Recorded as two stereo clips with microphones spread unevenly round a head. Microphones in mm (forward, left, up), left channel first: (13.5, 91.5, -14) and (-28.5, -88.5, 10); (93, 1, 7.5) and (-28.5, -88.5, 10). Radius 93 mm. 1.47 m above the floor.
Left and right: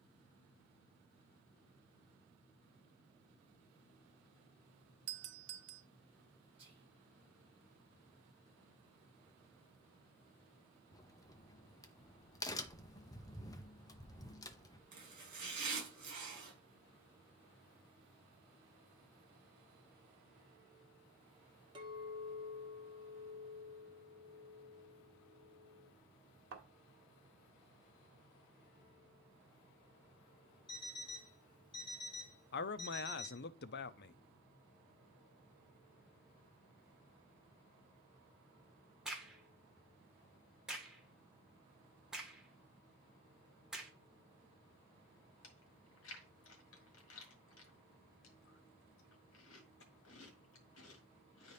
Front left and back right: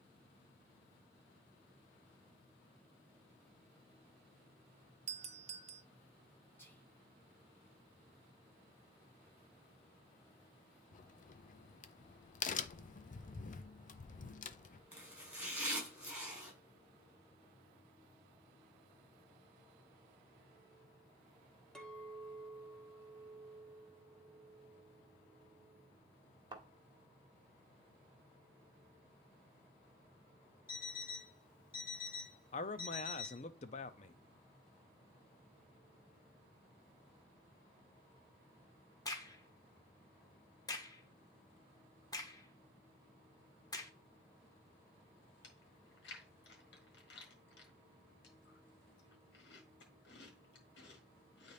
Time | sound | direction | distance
5.1 | a doorbell | 115° right | 0.7 m
6.6 | whispering | 40° right | 2 m
10.9 | a crack | 10° left | 0.6 m
14.9 | chopping | 65° right | 6 m
21.8 | a clink | 50° right | 1.2 m
26.5 | a thud | 85° right | 1.8 m
30.7 | an alarm clock | 5° left | 2 m
32.5 | a man speaking | 80° left | 0.5 m
39.0 | a crack | 25° right | 1.5 m
45.4 | chewing | 55° left | 1.7 m